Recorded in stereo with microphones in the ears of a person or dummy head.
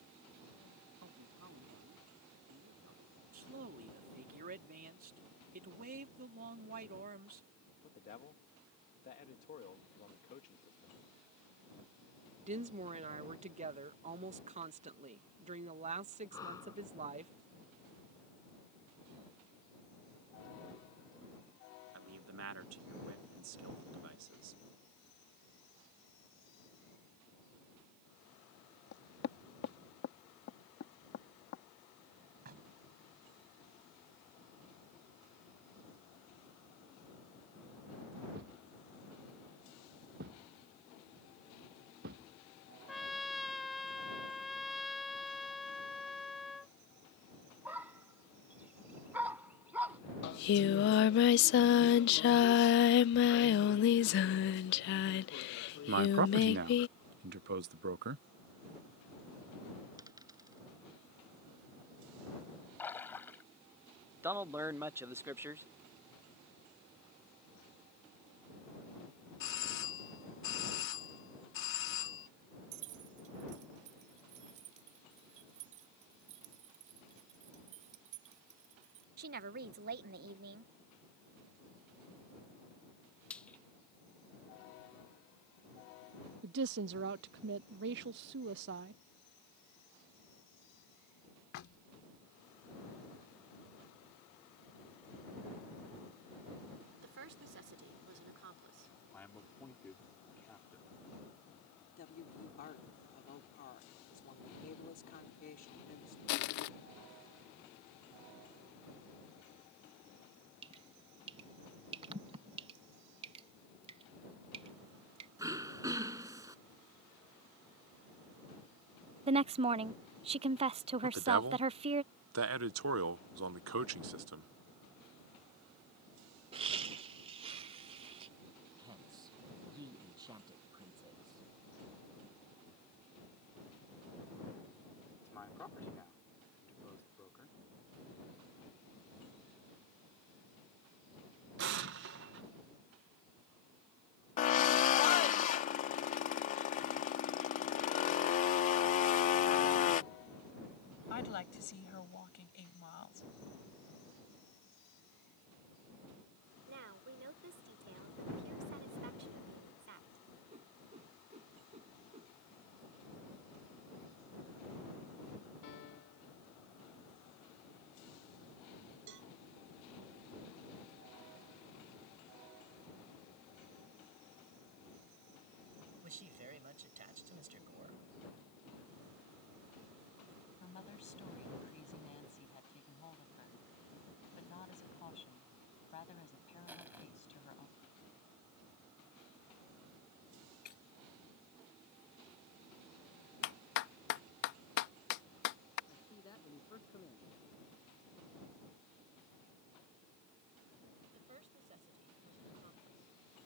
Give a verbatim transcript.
Slowly the figure advanced. It waved the long white arms. What the devil? That editorial was on the coaching system. Dinsmore and I were together almost constantly during the last six months of his life. I leave the matter to your wit and skillful devices. You are my sunshine, my only sunshine. My you property now, me... interposed the broker. Donald learned much of the scriptures. She never reads late in the evening. The Dissons are out to commit racial suicide. The first necessity was an accomplice. I am appointed captain. W V Barton of Oak Park is one of the ablest congregational ministers. The next morning, she confessed to herself that her fear... That editorial was on the coaching system. Hence, ye enchanted princes. It's my property now, interposed the broker. I'd like to see her walking eight miles. Now, we note this detail for the pure satisfaction of the exact. Was she very much attached to Mister Gore? Mother's story of Crazy Nancy had taken hold of her, but not as a caution, rather as a parallel case to her own. I see that when you first come in. The first necessity was an accomplice.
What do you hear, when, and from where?
1.0 s a man speaking: 70° right (ahead or behind); by 3.2 s 80° right
3.3 s a man speaking: 45° right (ahead or behind)
7.8 s a man speaking: 40° left (ahead or behind)
12.5 s a woman speaking: 35° right (ahead or behind)
16.3 s breathing: 25° left (ahead or behind)
21.9 s a man speaking: 75° right (ahead or behind)
28.9 s knocking: 60° left (ahead or behind)
32.5 s knocking: 45° right (ahead or behind)
38.3 s a thud: 60° right (ahead or behind)
42.9 s a trumpet: 5° left (ahead or behind)
47.6 s a dog barking: 10° right (ahead or behind)
50.2 s singing: 60° left (ahead or behind)
55.9 s a man speaking: 55° right (ahead or behind)
60.0 s a dropped coin: 15° right (ahead or behind)
62.8 s a splash: 15° left (ahead or behind)
64.2 s a man speaking: 10° right (ahead or behind)
69.4 s a doorbell: 55° left (ahead or behind)
72.7 s keys jangling: 45° right (ahead or behind)
79.2 s a woman speaking: 50° right (ahead or behind)
83.3 s frying: 5° left (ahead or behind)
86.4 s a woman speaking: 65° right (ahead or behind)
91.5 s knocking: 70° left (ahead or behind)
97.0 s a woman speaking: 65° right (ahead or behind)
99.1 s a man speaking: 15° left (ahead or behind)
102.0 s a woman speaking: 55° left (ahead or behind)
106.3 s crushing: 55° left (ahead or behind)
110.6 s dripping: 35° right (ahead or behind)
115.4 s throat clearing: 15° right (ahead or behind)
119.3 s a woman speaking: 30° right (ahead or behind)
121.0 s a man speaking: 85° right
126.5 s laughter: 30° right (ahead or behind)
128.8 s a woman speaking: 20° right (ahead or behind)
135.2 s a man speaking: 20° left (ahead or behind)
141.6 s an explosion: 65° right (ahead or behind)
144.4 s a drill: 50° left (ahead or behind)
151.1 s a woman speaking: 65° left (ahead or behind)
156.7 s a woman speaking: 60° right (ahead or behind)
160.5 s a whoosh: 30° right (ahead or behind)
165.6 s a piano: 65° left (ahead or behind)
169.1 s a cowbell: 60° right (ahead or behind)
176.0 s a man speaking: 40° right (ahead or behind)
180.6 s a woman speaking: 40° left (ahead or behind)
186.7 s crushing: 5° right (ahead or behind)
190.7 s breaking glass: 60° left (ahead or behind)
193.4 s a clap: 60° left (ahead or behind)
195.9 s a man speaking: 30° left (ahead or behind)
201.1 s a woman speaking: 35° right (ahead or behind)